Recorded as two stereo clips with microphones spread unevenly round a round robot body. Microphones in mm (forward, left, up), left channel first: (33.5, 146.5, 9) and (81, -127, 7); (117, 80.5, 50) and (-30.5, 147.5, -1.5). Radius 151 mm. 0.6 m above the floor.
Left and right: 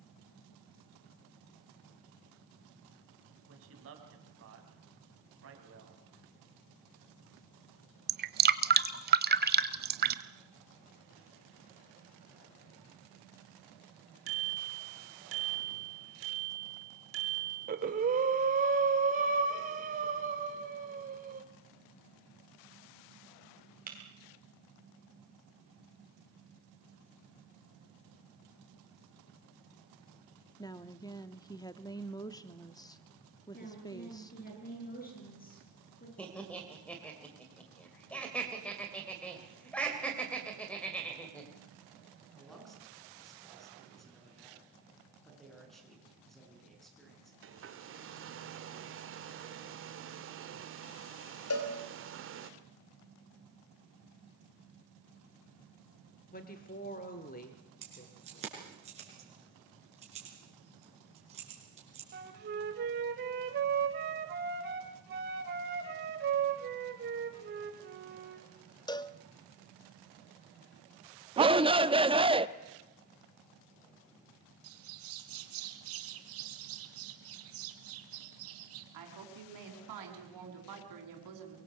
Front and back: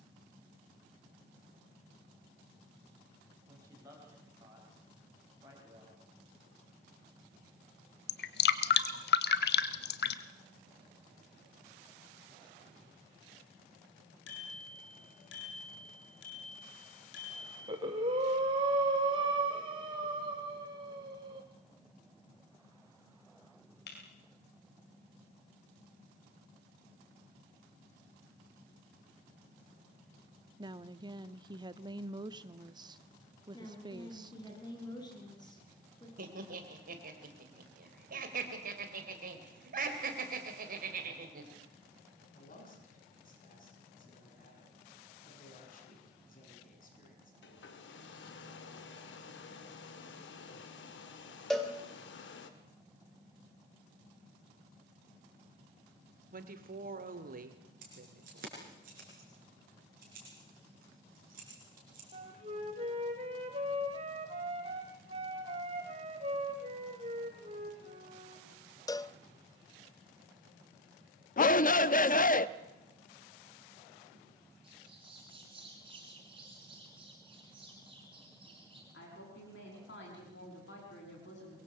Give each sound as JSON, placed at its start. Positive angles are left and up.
{"t": 3.5, "sound": "a man speaking", "azimuth_deg": -130, "distance_m": 4.5}
{"t": 8.1, "sound": "dripping", "azimuth_deg": -25, "distance_m": 1.1}
{"t": 14.3, "sound": "a bicycle bell", "azimuth_deg": -40, "distance_m": 8.5}
{"t": 17.7, "sound": "breathing", "azimuth_deg": -145, "distance_m": 1.8}
{"t": 23.9, "sound": "breaking glass", "azimuth_deg": -20, "distance_m": 8.5}
{"t": 30.6, "sound": "a woman speaking", "azimuth_deg": 170, "distance_m": 0.8}
{"t": 33.5, "sound": "a woman speaking", "azimuth_deg": 40, "distance_m": 9.5}
{"t": 36.2, "sound": "laughter", "azimuth_deg": -175, "distance_m": 2.5}
{"t": 42.3, "sound": "a man speaking", "azimuth_deg": 10, "distance_m": 7.5}
{"t": 47.4, "sound": "a hair dryer", "azimuth_deg": -40, "distance_m": 2.0}
{"t": 51.5, "sound": "a cowbell", "azimuth_deg": 70, "distance_m": 3.5}
{"t": 56.3, "sound": "a woman speaking", "azimuth_deg": 160, "distance_m": 1.5}
{"t": 57.8, "sound": "keys jangling", "azimuth_deg": -150, "distance_m": 5.0}
{"t": 62.1, "sound": "a flute", "azimuth_deg": -140, "distance_m": 1.6}
{"t": 68.9, "sound": "a cowbell", "azimuth_deg": 55, "distance_m": 0.6}
{"t": 71.4, "sound": "a shout", "azimuth_deg": -25, "distance_m": 0.6}
{"t": 74.6, "sound": "a bird", "azimuth_deg": -130, "distance_m": 1.6}
{"t": 78.9, "sound": "a woman speaking", "azimuth_deg": -75, "distance_m": 5.5}